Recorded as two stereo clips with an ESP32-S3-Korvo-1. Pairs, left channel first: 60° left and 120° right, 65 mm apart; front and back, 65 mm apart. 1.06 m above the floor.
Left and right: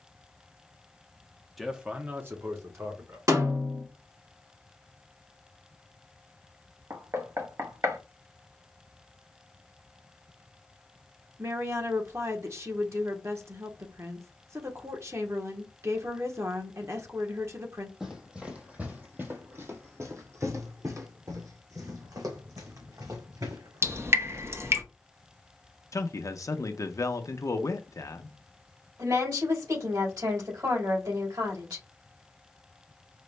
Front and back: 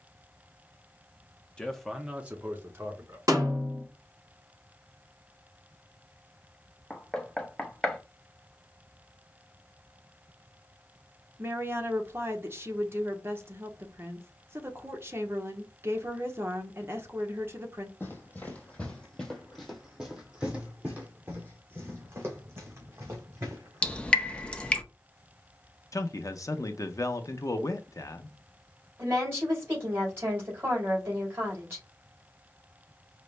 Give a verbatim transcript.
Jeff, I'm not supposed to talk about it. Mariana replied that she would do her best to help the prince, so the court chamberlain gave her his arm and escorted her to the prince. Chunky had suddenly developed into a wit, Dad. The man she was speaking of turned the corner of the new cottage.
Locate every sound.
1.6 s a man speaking: 40° right, 0.6 m; by 3.2 s 140° right, 1.2 m
3.3 s a snare drum: 145° right, 2.5 m
6.9 s knocking: 80° right, 0.7 m
11.4 s a woman speaking: 140° right, 0.8 m
18.0 s running footsteps: 40° right, 1.4 m; by 24.8 s 140° right, 3.5 m
23.8 s dripping: 75° right, 0.6 m
25.9 s a man speaking: 30° left, 0.6 m
29.0 s a woman speaking: 130° right, 3 m